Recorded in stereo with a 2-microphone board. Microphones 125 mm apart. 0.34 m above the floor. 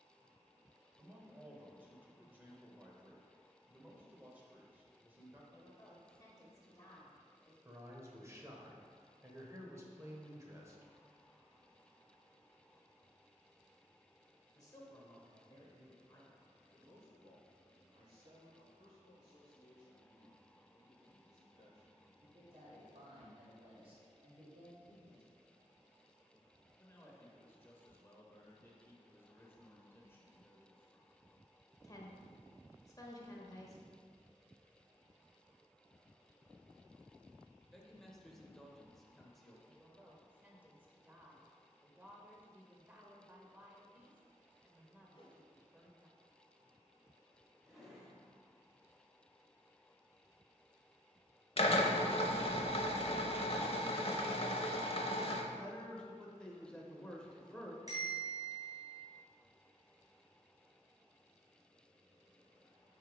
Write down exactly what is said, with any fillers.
Among all those who took example by her, the most illustrious was Rebecca. Sentenced to die. Her eyes were shy, and her hair was plainly dressed. The silver among the very big icon, but most of all, I set up a personal association agreement with this invention. You picked out a fine nevertheless, and began eating it. But now I think it was just as well for her to keep to its original intention. Ten. Sponge hand, please. Begging Master's indulgence, Council. Below, sentenced to die. The daughter to be devoured by wild beasts, and the mother to be burned up. Editors put things at the worst verb.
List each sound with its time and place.
1.0 s a man speaking: 15° right (ahead or behind), 0.9 m
5.5 s a woman speaking: 30° left (ahead or behind), 1.1 m
7.7 s a man speaking: 25° right (ahead or behind), 1.0 m
14.6 s a man speaking: 30° left (ahead or behind), 1.2 m
16.7 s a man speaking: 35° right (ahead or behind), 2.0 m
22.2 s a man speaking: 55° right (ahead or behind), 1.8 m
26.8 s a man speaking: 20° left (ahead or behind), 0.9 m
31.8 s a woman speaking: 30° left (ahead or behind), 0.9 m
37.6 s a man speaking: 5° left (ahead or behind), 0.9 m
39.7 s a woman speaking: 15° right (ahead or behind), 0.8 m
45.1 s a whoosh: 40° left (ahead or behind), 0.9 m
47.6 s a drawer: centre (ahead or behind), 1.6 m
51.6 s a drill: 50° left (ahead or behind), 0.6 m
55.5 s a man speaking: 10° left (ahead or behind), 0.9 m
57.9 s a bell: 30° right (ahead or behind), 2.0 m